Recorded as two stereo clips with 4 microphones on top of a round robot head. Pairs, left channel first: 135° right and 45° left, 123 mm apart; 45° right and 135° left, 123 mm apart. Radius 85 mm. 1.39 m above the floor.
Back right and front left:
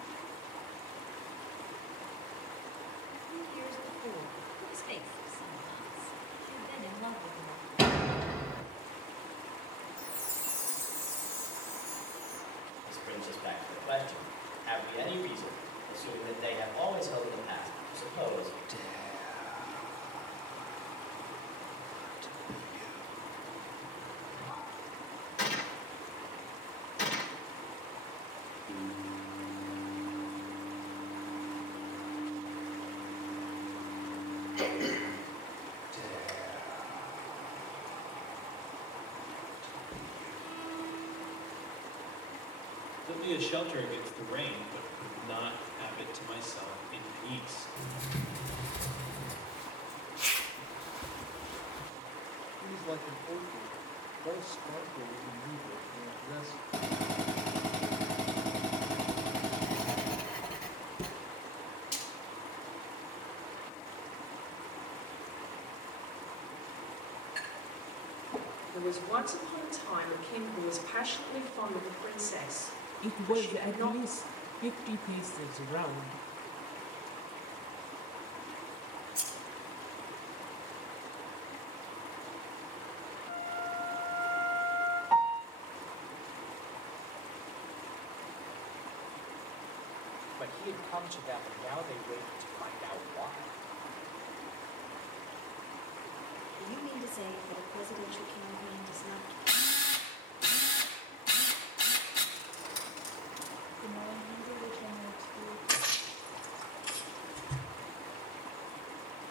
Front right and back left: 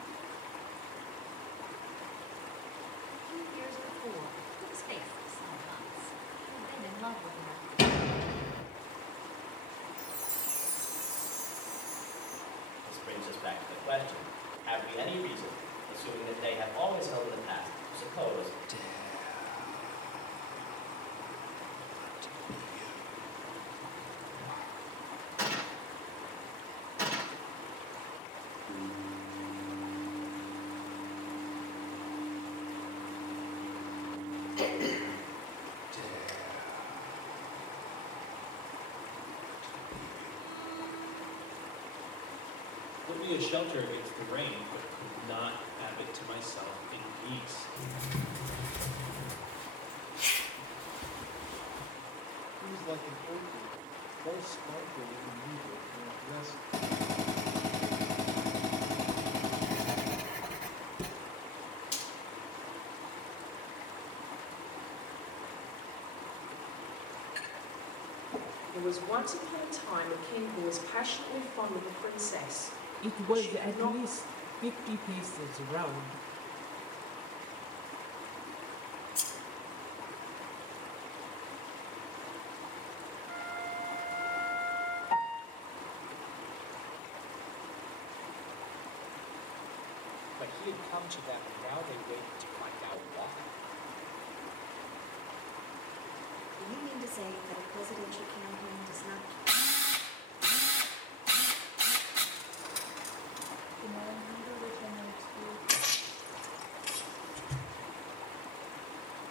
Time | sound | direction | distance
3.3 | a woman speaking | 160° right | 2.5 m
7.8 | a door slam | 50° right | 2 m
10.0 | a chime | 145° right | 1.8 m
12.9 | a man speaking | 120° right | 6.5 m
18.7 | whispering | 50° right | 0.8 m
25.4 | a gunshot | 160° right | 0.9 m
28.7 | singing | 85° right | 6 m
34.6 | throat clearing | 100° right | 4 m
35.9 | whispering | 70° right | 3 m
40.4 | a violin | 55° right | 3 m
43.1 | a man speaking | 100° right | 3.5 m
47.8 | writing | 115° right | 5 m
49.5 | a zipper | 90° right | 8.5 m
52.6 | a man speaking | 85° right | 2 m
56.7 | a drill | 110° right | 6 m
59.1 | writing | 170° left | 1.2 m
61.9 | frying | 95° right | 6.5 m
67.3 | tapping | 85° right | 8 m
68.7 | a man speaking | 105° right | 3.5 m
73.0 | a woman speaking | 170° right | 1.6 m
79.2 | scissors | 80° right | 7 m
83.3 | a flute | 135° right | 1.5 m
85.1 | a piano | 40° right | 1.2 m
90.4 | a man speaking | 55° right | 1.8 m
96.6 | a woman speaking | 160° right | 3 m
99.5 | a drill | 155° right | 2.5 m
102.3 | cutlery clinking | 145° right | 5 m
103.8 | a woman speaking | 160° right | 6 m
105.7 | a splash | 75° right | 2 m